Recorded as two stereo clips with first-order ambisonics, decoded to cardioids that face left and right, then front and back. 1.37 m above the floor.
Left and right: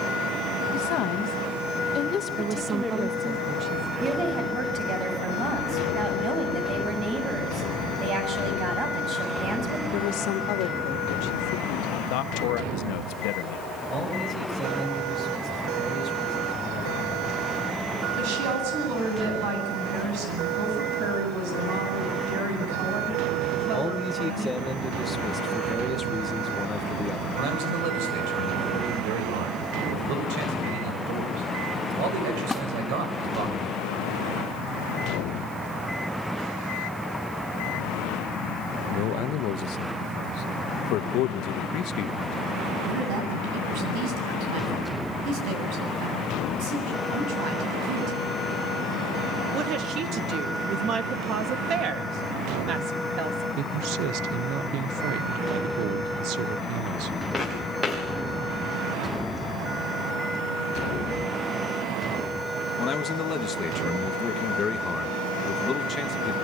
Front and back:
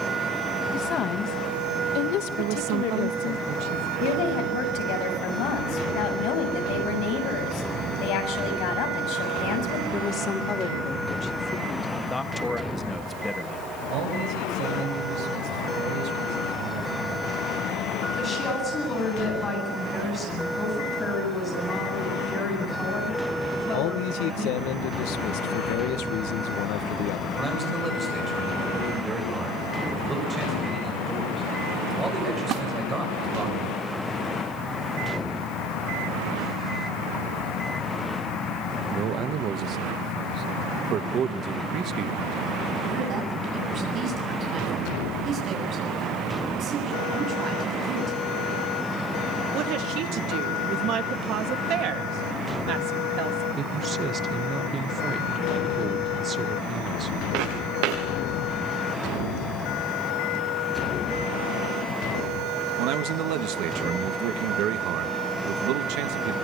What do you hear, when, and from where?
0.7 s a woman speaking: 55° left, 1.9 m; by 3.4 s 5° right, 2 m
2.4 s a woman speaking: 150° right, 1.0 m
4.0 s a woman speaking: 30° right, 7 m
9.9 s a woman speaking: 65° left, 2 m
12.1 s a man speaking: 85° left, 1.5 m
13.9 s a man speaking: 155° right, 8.5 m
18.2 s a woman speaking: 70° right, 9 m
23.7 s a man speaking: 5° left, 1.6 m
27.3 s a man speaking: 105° right, 8 m
32.5 s a splash: 165° left, 0.6 m
38.9 s a man speaking: 125° left, 1.4 m
42.9 s a woman speaking: 125° right, 8.5 m
49.5 s a woman speaking: 140° right, 2 m
53.6 s a man speaking: 115° right, 1.0 m
57.3 s footsteps: 175° right, 7.5 m
62.8 s a man speaking: 160° left, 1.5 m